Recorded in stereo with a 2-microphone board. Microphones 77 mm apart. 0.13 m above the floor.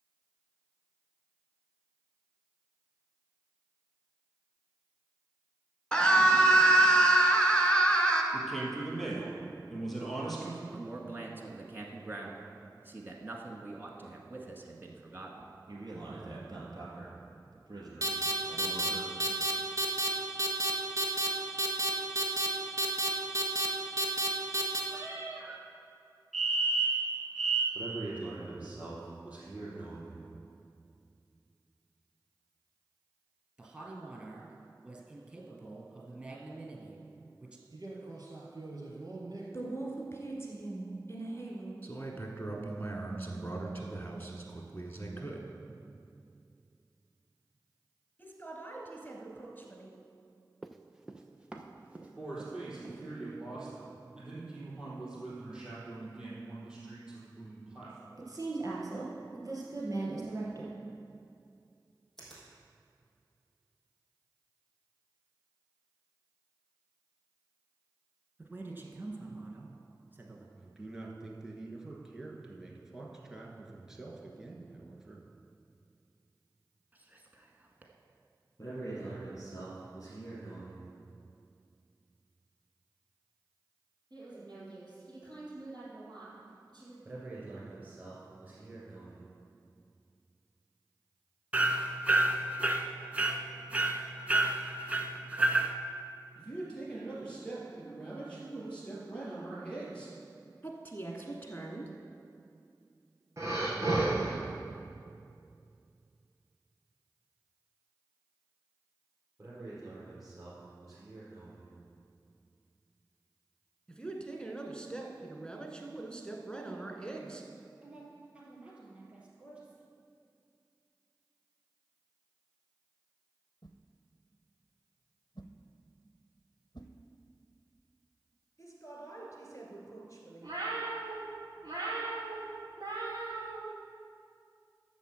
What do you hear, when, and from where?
5.9 s a scream: 15° left (ahead or behind), 1.3 m
8.3 s a man speaking: 5° left (ahead or behind), 3 m
10.7 s a man speaking: 30° right (ahead or behind), 1.2 m
15.7 s a man speaking: 60° right (ahead or behind), 3 m
18.0 s an alarm: 45° right (ahead or behind), 1.5 m
24.9 s a cat meowing: 45° right (ahead or behind), 3 m
26.3 s a fire alarm: centre (ahead or behind), 2.0 m
27.8 s a man speaking: 20° right (ahead or behind), 3.5 m
33.6 s a man speaking: 20° right (ahead or behind), 2 m
37.7 s a man speaking: 60° right (ahead or behind), 3 m
39.5 s a woman speaking: 35° left (ahead or behind), 1.7 m
41.8 s a man speaking: 25° left (ahead or behind), 1.3 m
48.2 s a woman speaking: 15° left (ahead or behind), 1.3 m
50.6 s running footsteps: centre (ahead or behind), 0.7 m; by 53.0 s 20° right (ahead or behind), 2.5 m
52.2 s a man speaking: 10° right (ahead or behind), 3.5 m
58.2 s a woman speaking: 50° right (ahead or behind), 2.5 m
62.2 s a finger snap: 5° left (ahead or behind), 3.5 m
68.4 s a man speaking: 25° right (ahead or behind), 1.5 m
70.6 s a man speaking: 5° right (ahead or behind), 1.6 m
76.9 s whispering: 25° right (ahead or behind), 1.1 m
78.6 s a man speaking: 45° left (ahead or behind), 4 m
84.1 s a woman speaking: 70° right (ahead or behind), 4.5 m
87.0 s a man speaking: 25° right (ahead or behind), 2 m
91.5 s hammering: 20° right (ahead or behind), 0.7 m
96.3 s a man speaking: 15° left (ahead or behind), 3.5 m
100.6 s a woman speaking: 25° left (ahead or behind), 1.2 m
103.4 s breathing: 40° right (ahead or behind), 2.5 m
109.4 s a man speaking: 50° right (ahead or behind), 4 m
113.9 s a man speaking: 10° left (ahead or behind), 1.1 m
117.8 s a woman speaking: 15° right (ahead or behind), 3 m
123.6 s a whoosh: 75° left (ahead or behind), 0.9 m
128.6 s a woman speaking: 40° left (ahead or behind), 2 m
130.4 s a cat meowing: 65° right (ahead or behind), 3 m